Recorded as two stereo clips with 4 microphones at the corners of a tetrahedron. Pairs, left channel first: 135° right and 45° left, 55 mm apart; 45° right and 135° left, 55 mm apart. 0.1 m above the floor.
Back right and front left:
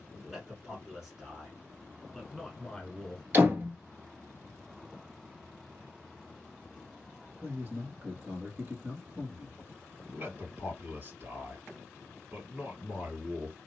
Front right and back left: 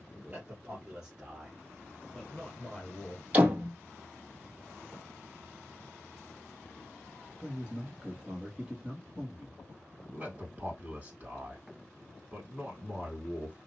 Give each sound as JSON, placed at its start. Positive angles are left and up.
{"t": 0.2, "sound": "a man speaking", "azimuth_deg": 110, "distance_m": 1.6}
{"t": 3.3, "sound": "a door slam", "azimuth_deg": 85, "distance_m": 1.8}
{"t": 7.4, "sound": "a man speaking", "azimuth_deg": 75, "distance_m": 1.8}
{"t": 10.0, "sound": "a man speaking", "azimuth_deg": 90, "distance_m": 2.5}